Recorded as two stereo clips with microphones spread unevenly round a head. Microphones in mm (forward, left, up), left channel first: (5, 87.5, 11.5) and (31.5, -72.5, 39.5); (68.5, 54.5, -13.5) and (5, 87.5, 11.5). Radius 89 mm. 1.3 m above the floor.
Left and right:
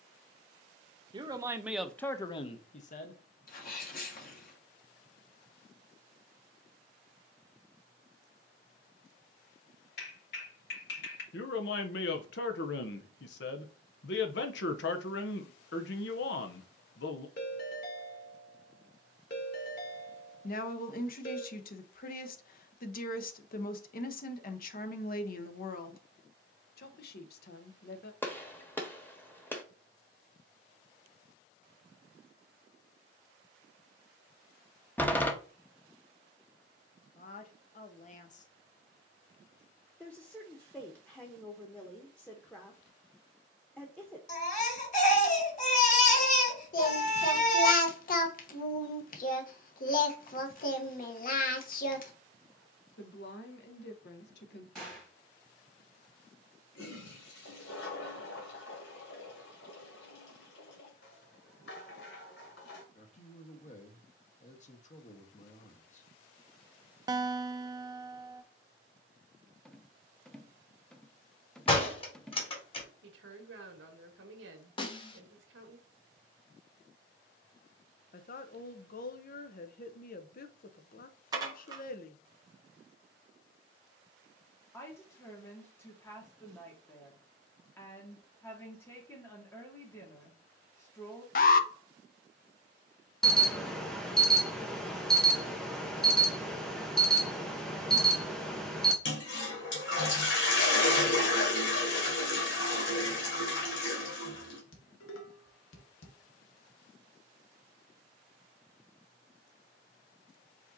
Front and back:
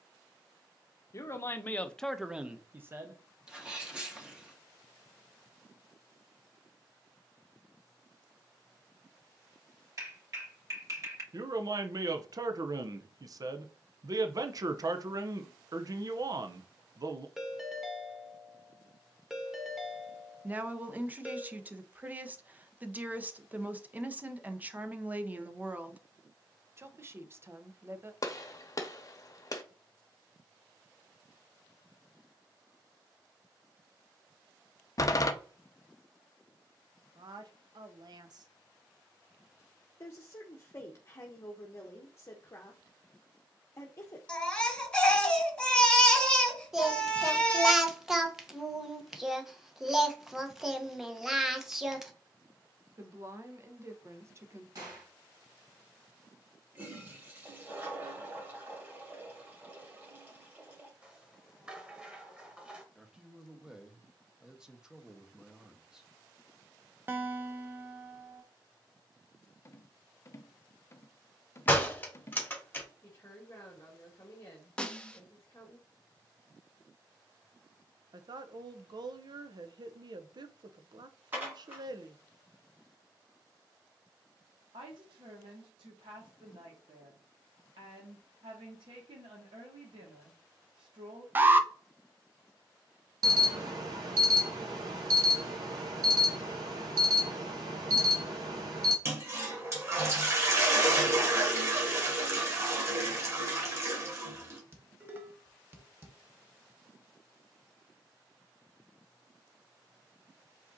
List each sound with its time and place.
1.1 s a man speaking: 15° right, 0.8 m; by 3.2 s 95° left, 0.9 m
3.5 s a sneeze: 75° left, 2.5 m
10.0 s a clap: 115° left, 3.5 m
11.3 s a man speaking: 120° left, 0.7 m
17.4 s a ringtone: 80° left, 1.5 m
20.4 s a woman speaking: 80° left, 0.9 m
26.8 s a woman speaking: 95° left, 0.9 m
28.2 s a gunshot: 20° left, 1.1 m
35.0 s a door slam: 15° left, 0.7 m
37.1 s a woman speaking: 125° left, 1.0 m
40.0 s a woman speaking: 20° left, 0.9 m
44.3 s a baby crying: 60° left, 1.7 m
46.7 s singing: 65° left, 1.0 m
53.0 s a woman speaking: 100° left, 1.1 m
54.8 s a gunshot: 170° right, 3 m
56.8 s a toilet flushing: 105° left, 2.5 m
61.0 s a rattle: 100° left, 1.4 m
63.0 s a man speaking: 65° left, 1.2 m
67.1 s a guitar: 135° right, 0.5 m
69.7 s a rattle: 15° left, 0.6 m
71.7 s a door slam: 40° left, 1.8 m
73.0 s a woman speaking: 100° right, 1.6 m
74.8 s a snare drum: 45° left, 0.8 m
78.1 s a woman speaking: 125° left, 0.7 m
81.3 s dishes clattering: 145° right, 1.0 m
84.7 s a woman speaking: 175° left, 1.9 m
91.3 s an alarm: 135° left, 0.5 m
93.2 s an alarm: 170° right, 0.8 m
99.0 s a toilet flushing: 125° left, 1.9 m
104.7 s dishes clattering: 105° left, 1.2 m